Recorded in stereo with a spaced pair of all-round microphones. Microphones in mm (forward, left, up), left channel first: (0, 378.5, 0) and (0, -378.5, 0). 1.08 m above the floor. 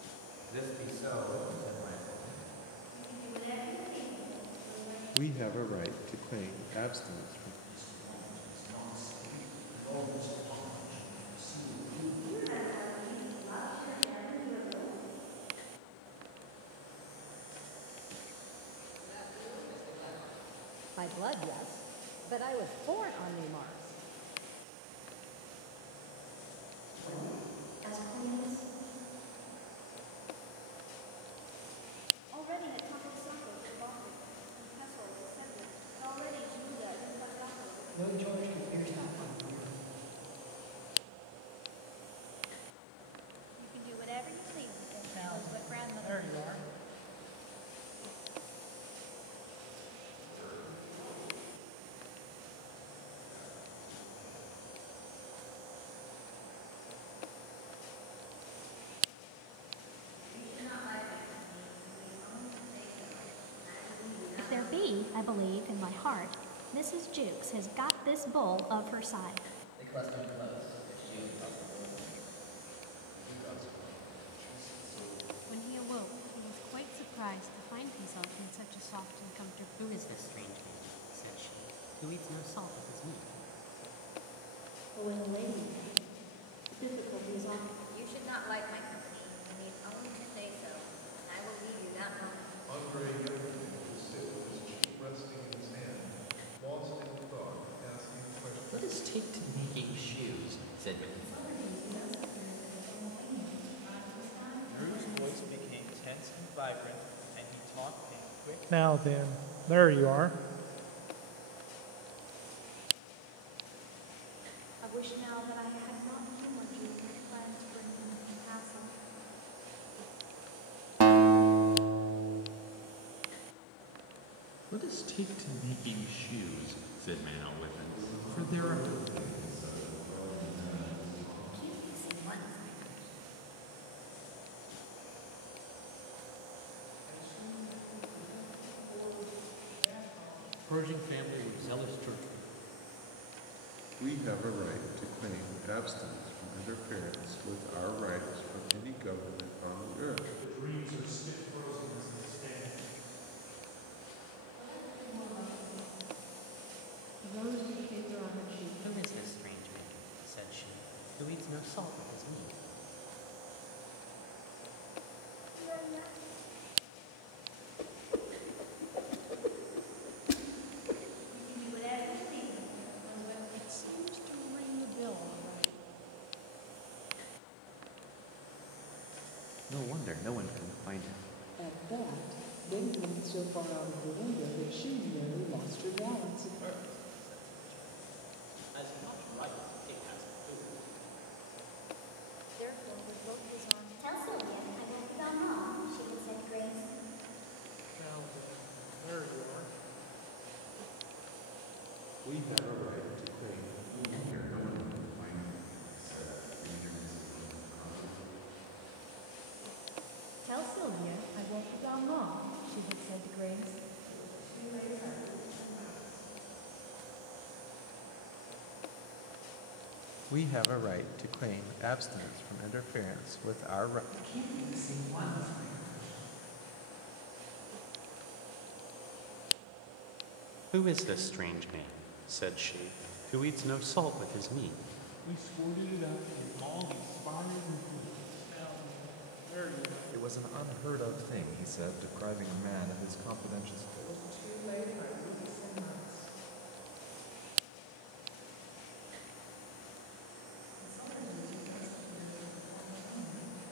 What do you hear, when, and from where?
0.4 s a man speaking: 30° right (ahead or behind), 2.5 m; by 2.4 s 40° right (ahead or behind), 4 m
2.9 s a woman speaking: 85° right, 7 m
5.1 s a man speaking: 10° left (ahead or behind), 0.7 m
7.6 s a man speaking: 75° right (ahead or behind), 6 m
12.2 s a woman speaking: 80° right, 3.5 m
19.0 s a man speaking: 80° right, 4.5 m
21.0 s a woman speaking: 70° right (ahead or behind), 0.7 m
27.0 s a woman speaking: 40° right (ahead or behind), 4 m
32.3 s a woman speaking: 10° right (ahead or behind), 2.5 m
37.9 s a man speaking: 45° right (ahead or behind), 2 m
43.6 s a woman speaking: 40° right (ahead or behind), 0.9 m
45.1 s a man speaking: 35° right (ahead or behind), 1.2 m
50.2 s a man speaking: 30° left (ahead or behind), 7 m
60.1 s a woman speaking: 15° right (ahead or behind), 6.5 m
64.4 s a woman speaking: 30° right (ahead or behind), 0.5 m
69.8 s a man speaking: 50° right (ahead or behind), 5 m
73.1 s a man speaking: 50° right (ahead or behind), 3 m
75.5 s a woman speaking: 30° left (ahead or behind), 0.5 m
79.8 s a man speaking: 25° left (ahead or behind), 0.8 m
85.0 s a woman speaking: 10° left (ahead or behind), 2 m
87.8 s a woman speaking: 65° left (ahead or behind), 1.7 m
92.7 s a man speaking: 60° right (ahead or behind), 4.5 m
98.7 s a man speaking: 70° right (ahead or behind), 1.7 m
101.2 s a woman speaking: 50° left (ahead or behind), 6.5 m
104.7 s a man speaking: 45° left (ahead or behind), 1.0 m
108.7 s a man speaking: 60° right (ahead or behind), 0.5 m
114.8 s a woman speaking: 75° right (ahead or behind), 2 m
121.0 s a guitar: 35° right (ahead or behind), 0.6 m
124.7 s a man speaking: 20° left (ahead or behind), 1.0 m
127.8 s a man speaking: 80° right, 6 m
131.4 s a woman speaking: 35° left (ahead or behind), 2.5 m
137.1 s a man speaking: 45° right (ahead or behind), 5 m
140.7 s a man speaking: 30° right (ahead or behind), 1.2 m
144.0 s a man speaking: 15° right (ahead or behind), 1.3 m
150.4 s a man speaking: 10° right (ahead or behind), 5 m
154.6 s a woman speaking: 35° right (ahead or behind), 7.5 m
157.2 s a woman speaking: centre (ahead or behind), 1.9 m
158.8 s a man speaking: 45° left (ahead or behind), 0.9 m
165.6 s a child speaking: 45° left (ahead or behind), 0.7 m
167.8 s a whoosh: 50° left (ahead or behind), 0.8 m
171.3 s a woman speaking: 25° right (ahead or behind), 5.5 m
173.6 s a woman speaking: 45° right (ahead or behind), 1.0 m
179.7 s a man speaking: centre (ahead or behind), 0.9 m
181.6 s a woman speaking: 5° left (ahead or behind), 1.9 m
186.6 s a man speaking: 65° right (ahead or behind), 2 m
192.6 s a woman speaking: 55° left (ahead or behind), 1.0 m
194.0 s a woman speaking: 80° left, 3 m
198.0 s a man speaking: 75° left (ahead or behind), 1.3 m
202.2 s a man speaking: 10° right (ahead or behind), 2.5 m
203.9 s a man speaking: 50° right (ahead or behind), 7 m
210.4 s a woman speaking: 50° right (ahead or behind), 1.0 m
214.1 s a woman speaking: 40° right (ahead or behind), 3 m
220.3 s a man speaking: 50° left (ahead or behind), 0.5 m
224.1 s a woman speaking: 30° right (ahead or behind), 7 m
230.7 s a man speaking: 70° right (ahead or behind), 0.9 m
235.2 s a man speaking: 35° left (ahead or behind), 1.0 m
238.5 s a man speaking: 15° left (ahead or behind), 1.8 m
240.1 s a man speaking: 55° right (ahead or behind), 1.0 m
243.9 s a woman speaking: 5° left (ahead or behind), 3 m
250.8 s a woman speaking: 30° right (ahead or behind), 4.5 m